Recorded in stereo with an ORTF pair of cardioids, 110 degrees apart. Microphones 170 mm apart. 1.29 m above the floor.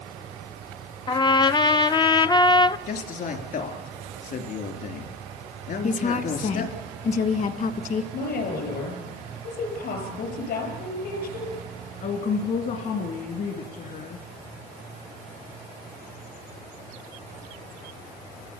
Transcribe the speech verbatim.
Just as I thought, said the old dame. Now his heart sank step. until he had palpitations. My Elidor, is it possible to doubt her engagement? I will compose a homily and read it to her.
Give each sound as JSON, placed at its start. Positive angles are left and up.
{"t": 1.1, "sound": "a trumpet", "azimuth_deg": 25, "distance_m": 0.5}
{"t": 2.9, "sound": "a man speaking", "azimuth_deg": 60, "distance_m": 3.0}
{"t": 5.8, "sound": "a woman speaking", "azimuth_deg": 50, "distance_m": 1.7}
{"t": 8.1, "sound": "a woman speaking", "azimuth_deg": 65, "distance_m": 6.5}
{"t": 12.0, "sound": "a woman speaking", "azimuth_deg": 55, "distance_m": 2.0}